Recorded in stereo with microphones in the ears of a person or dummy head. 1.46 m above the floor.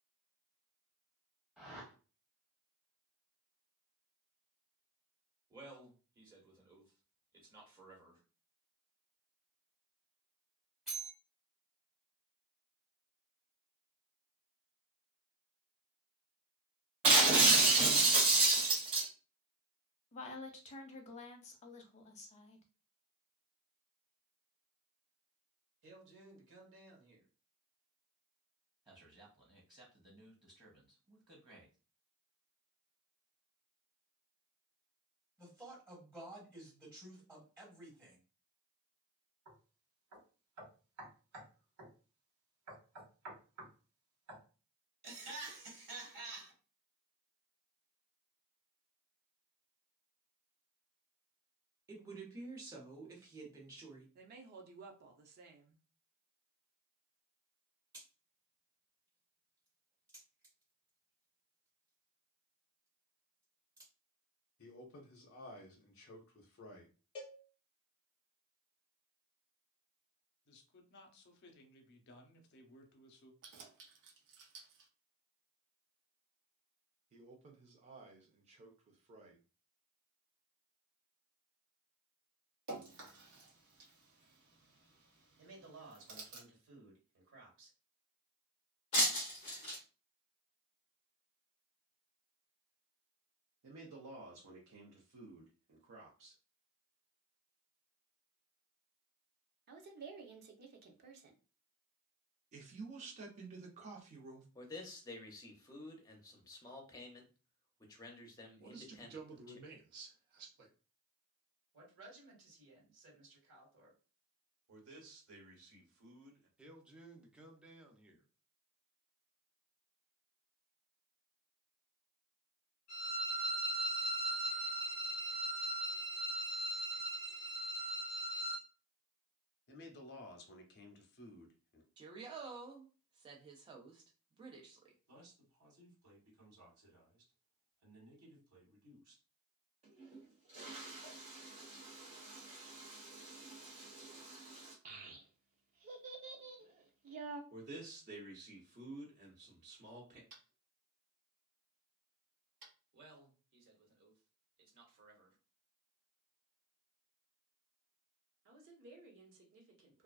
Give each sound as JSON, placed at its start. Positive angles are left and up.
{"t": 1.6, "sound": "a whoosh", "side_deg": 0, "distance_m": 0.6}
{"t": 5.5, "sound": "a man speaking", "side_deg": -20, "distance_m": 1.1}
{"t": 10.9, "sound": "a bell", "side_deg": 0, "distance_m": 1.3}
{"t": 17.0, "sound": "breaking glass", "side_deg": -40, "distance_m": 1.7}
{"t": 20.1, "sound": "a woman speaking", "side_deg": 35, "distance_m": 0.5}
{"t": 25.8, "sound": "a man speaking", "side_deg": -65, "distance_m": 1.2}
{"t": 28.9, "sound": "a man speaking", "side_deg": -25, "distance_m": 0.8}
{"t": 35.4, "sound": "a man speaking", "side_deg": -15, "distance_m": 1.3}
{"t": 39.5, "sound": "knocking", "side_deg": -75, "distance_m": 1.6}
{"t": 45.0, "sound": "laughter", "side_deg": -75, "distance_m": 1.8}
{"t": 51.9, "sound": "a woman speaking", "side_deg": -15, "distance_m": 0.8}
{"t": 54.1, "sound": "a woman speaking", "side_deg": -50, "distance_m": 0.5}
{"t": 57.9, "sound": "a crack", "side_deg": -20, "distance_m": 1.2}
{"t": 64.6, "sound": "a man speaking", "side_deg": 45, "distance_m": 0.6}
{"t": 67.2, "sound": "a cowbell", "side_deg": 25, "distance_m": 0.5}
{"t": 70.5, "sound": "a man speaking", "side_deg": 55, "distance_m": 0.6}
{"t": 73.4, "sound": "keys jangling", "side_deg": -60, "distance_m": 0.6}
{"t": 77.1, "sound": "a man speaking", "side_deg": -30, "distance_m": 0.6}
{"t": 82.7, "sound": "dripping", "side_deg": -65, "distance_m": 1.0}
{"t": 85.4, "sound": "a man speaking", "side_deg": -75, "distance_m": 1.6}
{"t": 88.9, "sound": "breaking glass", "side_deg": 20, "distance_m": 0.7}
{"t": 93.6, "sound": "a man speaking", "side_deg": -70, "distance_m": 0.7}
{"t": 99.7, "sound": "a woman speaking", "side_deg": -50, "distance_m": 0.7}
{"t": 102.5, "sound": "a man speaking", "side_deg": -40, "distance_m": 0.7}
{"t": 104.5, "sound": "a man speaking", "side_deg": 20, "distance_m": 0.6}
{"t": 108.6, "sound": "a man speaking", "side_deg": -50, "distance_m": 0.8}
{"t": 111.7, "sound": "a woman speaking", "side_deg": -75, "distance_m": 1.6}
{"t": 114.7, "sound": "a man speaking", "side_deg": -80, "distance_m": 1.5}
{"t": 116.6, "sound": "a man speaking", "side_deg": -5, "distance_m": 0.5}
{"t": 122.9, "sound": "a violin", "side_deg": 30, "distance_m": 1.2}
{"t": 129.7, "sound": "a man speaking", "side_deg": 50, "distance_m": 0.6}
{"t": 132.0, "sound": "a woman speaking", "side_deg": -25, "distance_m": 0.7}
{"t": 135.1, "sound": "a man speaking", "side_deg": -85, "distance_m": 1.7}
{"t": 139.8, "sound": "a toilet flushing", "side_deg": -35, "distance_m": 0.7}
{"t": 144.8, "sound": "a child speaking", "side_deg": -45, "distance_m": 0.5}
{"t": 147.5, "sound": "a man speaking", "side_deg": -40, "distance_m": 1.0}
{"t": 150.3, "sound": "tapping", "side_deg": -60, "distance_m": 1.8}
{"t": 152.9, "sound": "a man speaking", "side_deg": -50, "distance_m": 1.1}
{"t": 158.4, "sound": "a woman speaking", "side_deg": -70, "distance_m": 1.1}